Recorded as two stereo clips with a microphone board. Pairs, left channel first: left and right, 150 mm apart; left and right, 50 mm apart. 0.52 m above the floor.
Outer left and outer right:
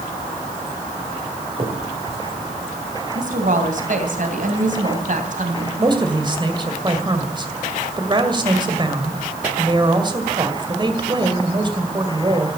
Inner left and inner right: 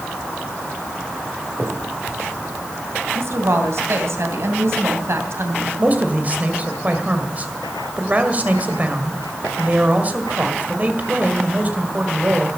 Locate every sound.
1.6 s a finger snap: 40° right (ahead or behind), 3 m
3.1 s a woman speaking: 60° right (ahead or behind), 3 m
5.8 s a man speaking: 30° right (ahead or behind), 1.9 m